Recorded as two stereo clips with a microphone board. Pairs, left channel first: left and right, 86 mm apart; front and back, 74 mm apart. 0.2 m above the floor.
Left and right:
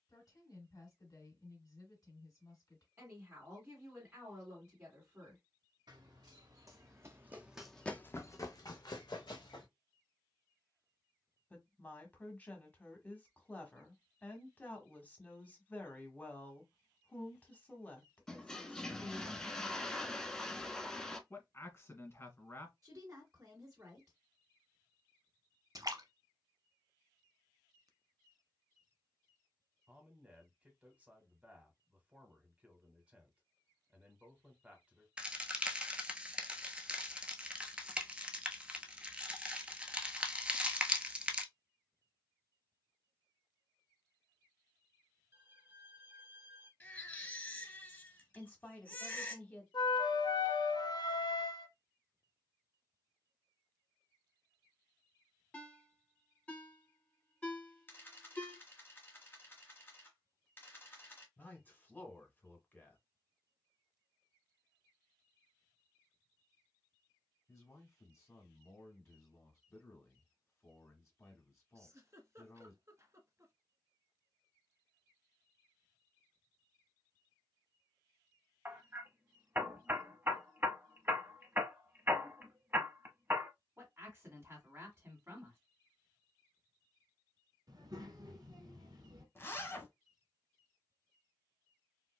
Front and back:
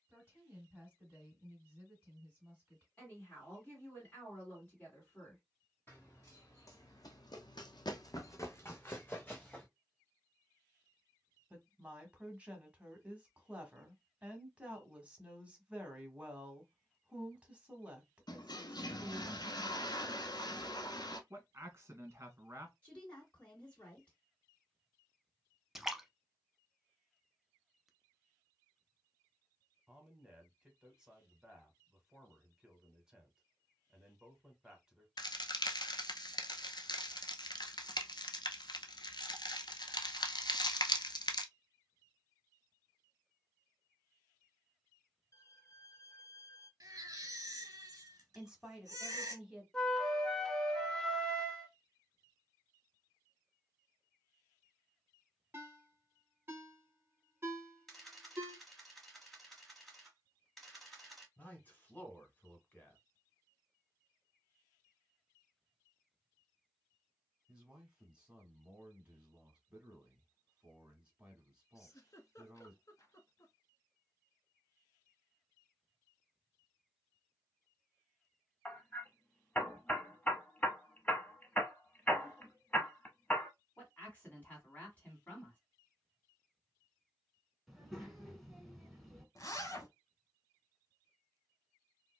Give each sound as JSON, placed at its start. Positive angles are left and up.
{"t": 0.1, "sound": "a woman speaking", "azimuth_deg": 115, "distance_m": 2.5}
{"t": 3.0, "sound": "a woman speaking", "azimuth_deg": -55, "distance_m": 2.0}
{"t": 5.9, "sound": "running footsteps", "azimuth_deg": -55, "distance_m": 1.6}
{"t": 11.5, "sound": "a woman speaking", "azimuth_deg": 130, "distance_m": 1.1}
{"t": 18.3, "sound": "a toilet flushing", "azimuth_deg": 5, "distance_m": 0.6}
{"t": 21.3, "sound": "a man speaking", "azimuth_deg": 135, "distance_m": 1.8}
{"t": 22.8, "sound": "a woman speaking", "azimuth_deg": -65, "distance_m": 2.0}
{"t": 25.8, "sound": "a splash", "azimuth_deg": -95, "distance_m": 0.6}
{"t": 29.9, "sound": "a man speaking", "azimuth_deg": -120, "distance_m": 1.3}
{"t": 35.2, "sound": "a crack", "azimuth_deg": -15, "distance_m": 0.6}
{"t": 45.3, "sound": "a violin", "azimuth_deg": -40, "distance_m": 1.5}
{"t": 46.8, "sound": "a baby crying", "azimuth_deg": 155, "distance_m": 1.1}
{"t": 48.4, "sound": "a woman speaking", "azimuth_deg": 125, "distance_m": 1.3}
{"t": 49.7, "sound": "a flute", "azimuth_deg": 80, "distance_m": 0.7}
{"t": 55.5, "sound": "a ringtone", "azimuth_deg": 150, "distance_m": 0.9}
{"t": 57.9, "sound": "a camera shutter", "azimuth_deg": 85, "distance_m": 1.4}
{"t": 61.4, "sound": "a man speaking", "azimuth_deg": 40, "distance_m": 1.4}
{"t": 67.5, "sound": "a man speaking", "azimuth_deg": 115, "distance_m": 1.3}
{"t": 71.8, "sound": "a giggle", "azimuth_deg": -40, "distance_m": 0.8}
{"t": 78.7, "sound": "hammering", "azimuth_deg": -50, "distance_m": 0.9}
{"t": 83.8, "sound": "a man speaking", "azimuth_deg": -50, "distance_m": 2.0}
{"t": 87.7, "sound": "a child speaking", "azimuth_deg": -90, "distance_m": 1.4}
{"t": 89.3, "sound": "a zipper", "azimuth_deg": 30, "distance_m": 1.1}